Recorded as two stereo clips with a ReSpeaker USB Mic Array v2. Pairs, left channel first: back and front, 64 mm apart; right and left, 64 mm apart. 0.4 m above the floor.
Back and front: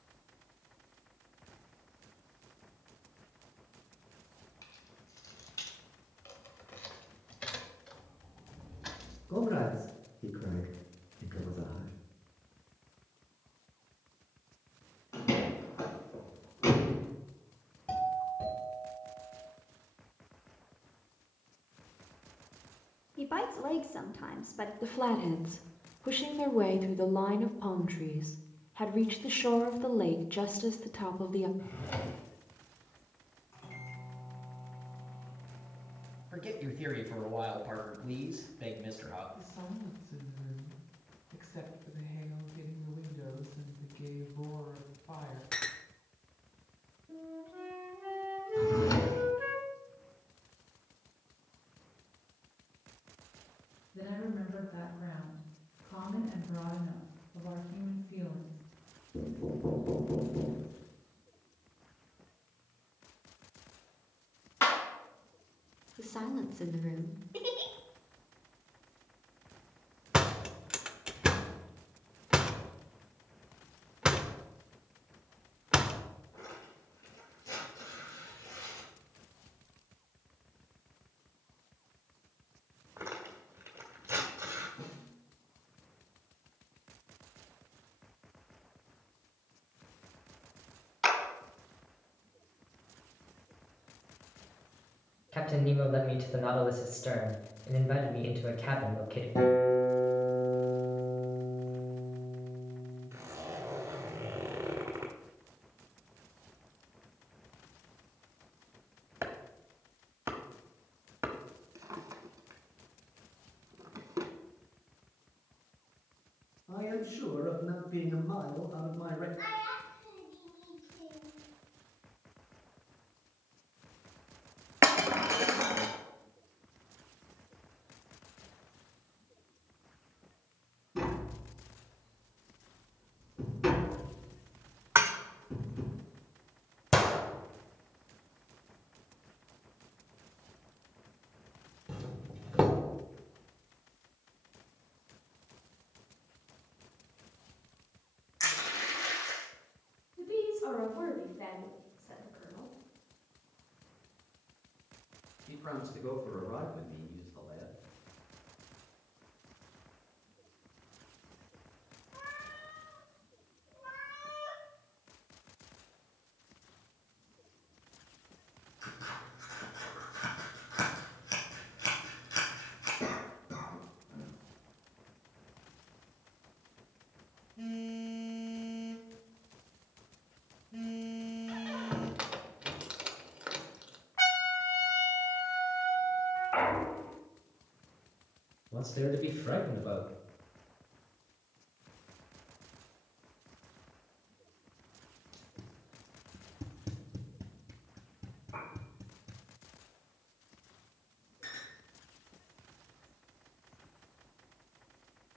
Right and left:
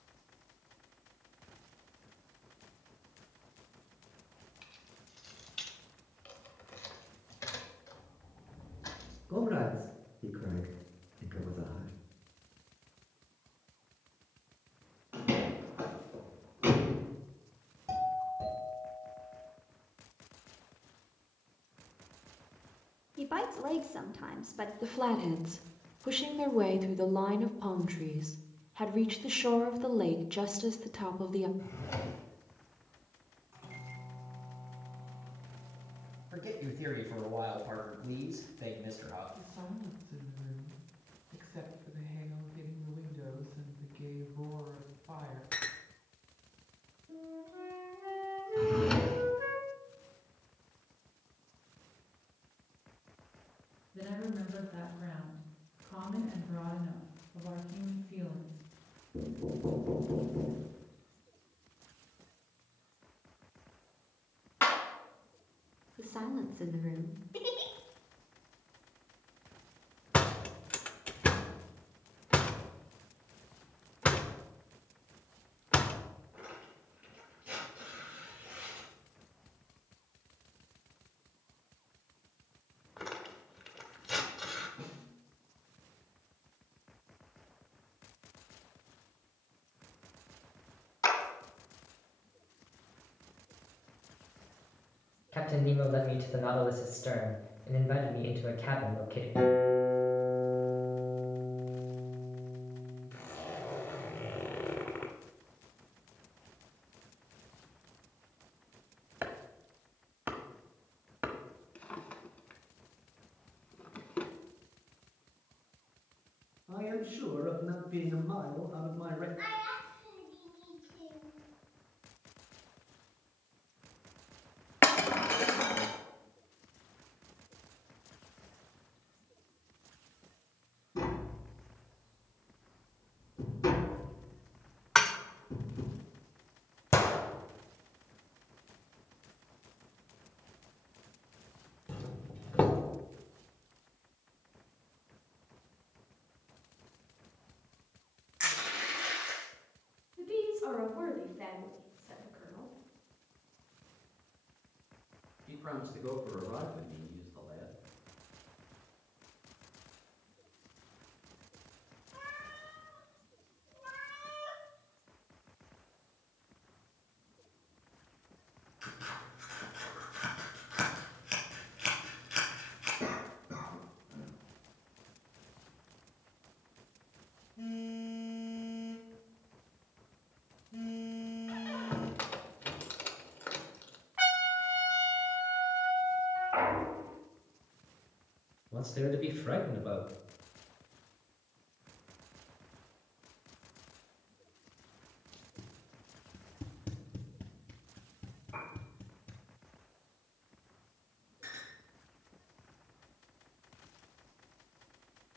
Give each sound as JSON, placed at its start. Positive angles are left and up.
{"t": 4.6, "sound": "keys jangling", "azimuth_deg": 175, "distance_m": 1.6}
{"t": 9.3, "sound": "a man speaking", "azimuth_deg": 155, "distance_m": 4.0}
{"t": 15.1, "sound": "a door slam", "azimuth_deg": 145, "distance_m": 3.0}
{"t": 17.9, "sound": "a doorbell", "azimuth_deg": 115, "distance_m": 3.5}
{"t": 23.2, "sound": "a woman speaking", "azimuth_deg": 145, "distance_m": 0.9}
{"t": 24.8, "sound": "a woman speaking", "azimuth_deg": 155, "distance_m": 0.8}
{"t": 31.6, "sound": "a drawer", "azimuth_deg": -125, "distance_m": 1.0}
{"t": 33.5, "sound": "a microwave", "azimuth_deg": 135, "distance_m": 3.5}
{"t": 36.3, "sound": "a man speaking", "azimuth_deg": 70, "distance_m": 3.0}
{"t": 39.4, "sound": "a woman speaking", "azimuth_deg": 145, "distance_m": 3.0}
{"t": 45.5, "sound": "a clink", "azimuth_deg": -120, "distance_m": 0.5}
{"t": 47.1, "sound": "a flute", "azimuth_deg": 60, "distance_m": 2.0}
{"t": 48.6, "sound": "a drawer", "azimuth_deg": -170, "distance_m": 1.1}
{"t": 53.9, "sound": "a woman speaking", "azimuth_deg": -165, "distance_m": 6.0}
{"t": 59.1, "sound": "knocking", "azimuth_deg": 115, "distance_m": 2.0}
{"t": 64.6, "sound": "a clap", "azimuth_deg": -140, "distance_m": 3.5}
{"t": 66.0, "sound": "a woman speaking", "azimuth_deg": 100, "distance_m": 1.1}
{"t": 67.3, "sound": "a giggle", "azimuth_deg": -50, "distance_m": 1.2}
{"t": 70.1, "sound": "a door slam", "azimuth_deg": -55, "distance_m": 0.7}
{"t": 76.3, "sound": "tearing paper", "azimuth_deg": 160, "distance_m": 5.5}
{"t": 83.0, "sound": "tearing paper", "azimuth_deg": 5, "distance_m": 1.7}
{"t": 84.8, "sound": "a snare drum", "azimuth_deg": 165, "distance_m": 3.5}
{"t": 91.0, "sound": "a clap", "azimuth_deg": -90, "distance_m": 2.5}
{"t": 95.3, "sound": "a man speaking", "azimuth_deg": -120, "distance_m": 1.6}
{"t": 99.3, "sound": "a guitar", "azimuth_deg": -155, "distance_m": 3.5}
{"t": 103.1, "sound": "a zipper", "azimuth_deg": -40, "distance_m": 1.8}
{"t": 109.2, "sound": "chopping", "azimuth_deg": 40, "distance_m": 1.2}
{"t": 111.8, "sound": "a drawer", "azimuth_deg": -25, "distance_m": 0.8}
{"t": 116.7, "sound": "a man speaking", "azimuth_deg": 150, "distance_m": 4.0}
{"t": 119.4, "sound": "a child speaking", "azimuth_deg": 165, "distance_m": 5.0}
{"t": 124.8, "sound": "breaking glass", "azimuth_deg": -40, "distance_m": 1.3}
{"t": 130.9, "sound": "tapping", "azimuth_deg": -90, "distance_m": 2.0}
{"t": 134.9, "sound": "dishes clattering", "azimuth_deg": -10, "distance_m": 0.7}
{"t": 136.9, "sound": "a gunshot", "azimuth_deg": -100, "distance_m": 1.4}
{"t": 141.9, "sound": "a doorbell", "azimuth_deg": -65, "distance_m": 1.5}
{"t": 148.4, "sound": "crushing", "azimuth_deg": 165, "distance_m": 5.0}
{"t": 150.2, "sound": "a woman speaking", "azimuth_deg": 165, "distance_m": 4.5}
{"t": 155.5, "sound": "a man speaking", "azimuth_deg": 150, "distance_m": 4.0}
{"t": 162.1, "sound": "a cat meowing", "azimuth_deg": 170, "distance_m": 6.0}
{"t": 168.8, "sound": "scissors", "azimuth_deg": 175, "distance_m": 4.0}
{"t": 173.0, "sound": "a cough", "azimuth_deg": 155, "distance_m": 4.5}
{"t": 177.6, "sound": "a phone buzzing", "azimuth_deg": -100, "distance_m": 2.5}
{"t": 181.5, "sound": "a squeak", "azimuth_deg": -55, "distance_m": 0.9}
{"t": 184.2, "sound": "a trumpet", "azimuth_deg": 150, "distance_m": 4.5}
{"t": 186.5, "sound": "a clunk", "azimuth_deg": 115, "distance_m": 0.8}
{"t": 188.7, "sound": "a man speaking", "azimuth_deg": 175, "distance_m": 4.5}
{"t": 195.3, "sound": "tape being pulled", "azimuth_deg": -30, "distance_m": 1.3}
{"t": 198.5, "sound": "a piano", "azimuth_deg": -160, "distance_m": 6.0}
{"t": 201.4, "sound": "a clink", "azimuth_deg": 135, "distance_m": 4.0}